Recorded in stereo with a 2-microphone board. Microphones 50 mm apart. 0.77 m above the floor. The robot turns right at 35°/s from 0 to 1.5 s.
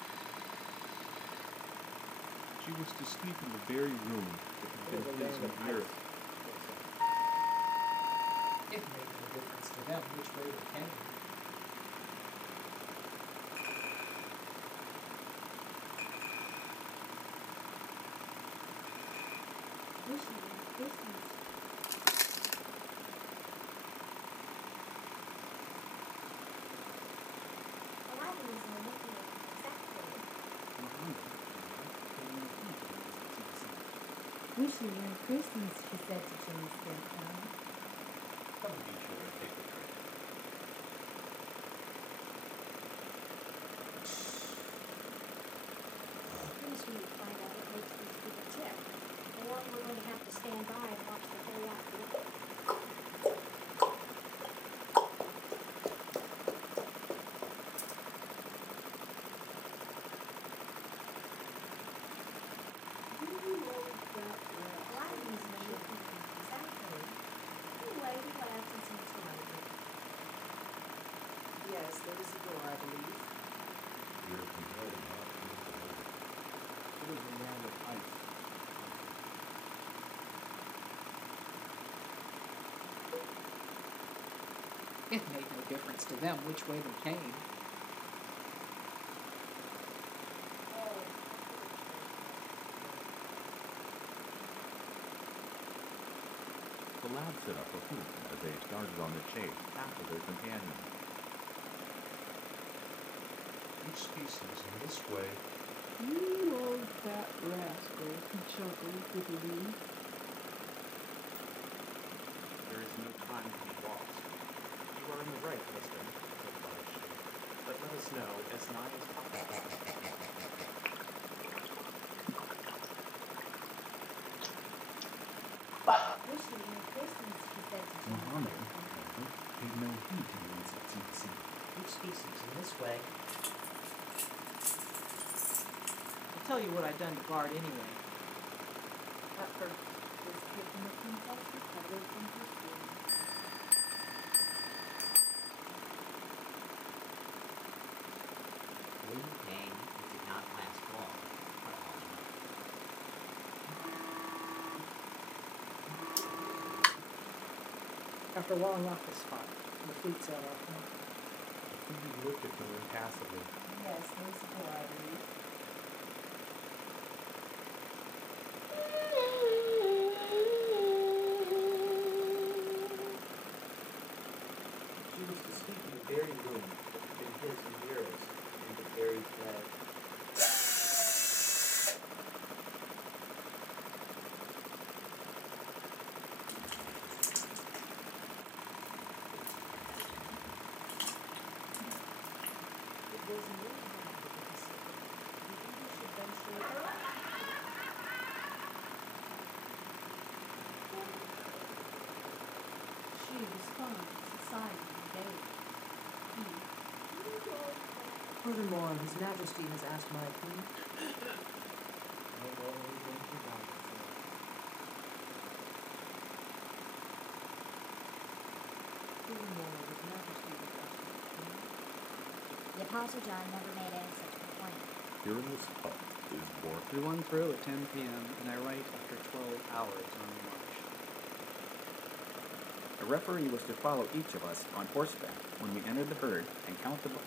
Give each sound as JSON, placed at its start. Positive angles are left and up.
{"t": 2.6, "sound": "a man speaking", "side_deg": 20, "distance_m": 0.7}
{"t": 4.9, "sound": "a man speaking", "side_deg": -35, "distance_m": 0.8}
{"t": 7.0, "sound": "a flute", "side_deg": 60, "distance_m": 0.5}
{"t": 8.7, "sound": "a woman speaking", "side_deg": 0, "distance_m": 3.0}
{"t": 13.6, "sound": "a clink", "side_deg": 35, "distance_m": 2.5}
{"t": 20.1, "sound": "a woman speaking", "side_deg": -10, "distance_m": 4.0}
{"t": 21.5, "sound": "a crack", "side_deg": 85, "distance_m": 0.7}
{"t": 28.1, "sound": "a woman speaking", "side_deg": 35, "distance_m": 3.0}
{"t": 30.8, "sound": "a man speaking", "side_deg": 5, "distance_m": 0.7}
{"t": 34.6, "sound": "a woman speaking", "side_deg": 45, "distance_m": 0.7}
{"t": 38.6, "sound": "a man speaking", "side_deg": 40, "distance_m": 1.9}
{"t": 44.0, "sound": "snoring", "side_deg": 20, "distance_m": 2.5}
{"t": 46.6, "sound": "a woman speaking", "side_deg": 15, "distance_m": 1.9}
{"t": 52.1, "sound": "ticking", "side_deg": 35, "distance_m": 2.0}
{"t": 55.2, "sound": "running footsteps", "side_deg": -15, "distance_m": 1.6}
{"t": 57.8, "sound": "scissors", "side_deg": 55, "distance_m": 1.5}
{"t": 63.1, "sound": "a woman speaking", "side_deg": 10, "distance_m": 3.5}
{"t": 64.9, "sound": "a woman speaking", "side_deg": 65, "distance_m": 2.5}
{"t": 71.5, "sound": "a woman speaking", "side_deg": -5, "distance_m": 1.9}
{"t": 74.2, "sound": "a man speaking", "side_deg": 40, "distance_m": 3.0}
{"t": 77.0, "sound": "a man speaking", "side_deg": -50, "distance_m": 1.0}
{"t": 83.1, "sound": "a cowbell", "side_deg": -5, "distance_m": 0.7}
{"t": 85.1, "sound": "a woman speaking", "side_deg": -15, "distance_m": 0.7}
{"t": 90.7, "sound": "a woman speaking", "side_deg": 25, "distance_m": 5.0}
{"t": 97.0, "sound": "a man speaking", "side_deg": 35, "distance_m": 0.5}
{"t": 103.8, "sound": "a man speaking", "side_deg": 0, "distance_m": 3.0}
{"t": 106.0, "sound": "a woman speaking", "side_deg": -25, "distance_m": 0.5}
{"t": 111.3, "sound": "a ringtone", "side_deg": 10, "distance_m": 2.0}
{"t": 112.7, "sound": "a man speaking", "side_deg": -20, "distance_m": 1.0}
{"t": 119.3, "sound": "a squeak", "side_deg": -10, "distance_m": 4.5}
{"t": 120.8, "sound": "a gasp", "side_deg": 25, "distance_m": 0.8}
{"t": 126.3, "sound": "a woman speaking", "side_deg": 30, "distance_m": 2.5}
{"t": 128.1, "sound": "a man speaking", "side_deg": 50, "distance_m": 1.1}
{"t": 131.8, "sound": "a man speaking", "side_deg": 10, "distance_m": 4.0}
{"t": 133.3, "sound": "keys jangling", "side_deg": 5, "distance_m": 1.2}
{"t": 136.3, "sound": "a man speaking", "side_deg": 15, "distance_m": 1.0}
{"t": 139.4, "sound": "a woman speaking", "side_deg": 60, "distance_m": 1.3}
{"t": 140.7, "sound": "a woman speaking", "side_deg": 10, "distance_m": 1.7}
{"t": 143.1, "sound": "a bell", "side_deg": -30, "distance_m": 1.0}
{"t": 149.0, "sound": "a man speaking", "side_deg": -10, "distance_m": 2.0}
{"t": 153.7, "sound": "a phone buzzing", "side_deg": -75, "distance_m": 0.7}
{"t": 156.2, "sound": "a pop", "side_deg": 25, "distance_m": 1.1}
{"t": 158.3, "sound": "a man speaking", "side_deg": -15, "distance_m": 0.9}
{"t": 161.7, "sound": "a man speaking", "side_deg": -40, "distance_m": 0.8}
{"t": 163.6, "sound": "a woman speaking", "side_deg": 5, "distance_m": 4.5}
{"t": 168.7, "sound": "singing", "side_deg": 50, "distance_m": 1.5}
{"t": 175.1, "sound": "a man speaking", "side_deg": 55, "distance_m": 1.9}
{"t": 180.3, "sound": "a drill", "side_deg": 60, "distance_m": 2.0}
{"t": 186.5, "sound": "crushing", "side_deg": 30, "distance_m": 2.5}
{"t": 193.1, "sound": "a woman speaking", "side_deg": 65, "distance_m": 1.7}
{"t": 196.5, "sound": "laughter", "side_deg": 5, "distance_m": 1.8}
{"t": 203.1, "sound": "a woman speaking", "side_deg": -20, "distance_m": 1.4}
{"t": 207.1, "sound": "a woman speaking", "side_deg": 35, "distance_m": 4.0}
{"t": 208.4, "sound": "a woman speaking", "side_deg": 70, "distance_m": 1.1}
{"t": 210.8, "sound": "throat clearing", "side_deg": 5, "distance_m": 3.0}
{"t": 212.3, "sound": "a man speaking", "side_deg": 40, "distance_m": 3.0}
{"t": 219.3, "sound": "a woman speaking", "side_deg": 20, "distance_m": 0.9}
{"t": 222.8, "sound": "a woman speaking", "side_deg": 25, "distance_m": 0.7}
{"t": 225.2, "sound": "a man speaking", "side_deg": -40, "distance_m": 0.6}
{"t": 226.9, "sound": "a man speaking", "side_deg": 20, "distance_m": 0.6}
{"t": 233.0, "sound": "a man speaking", "side_deg": 45, "distance_m": 0.7}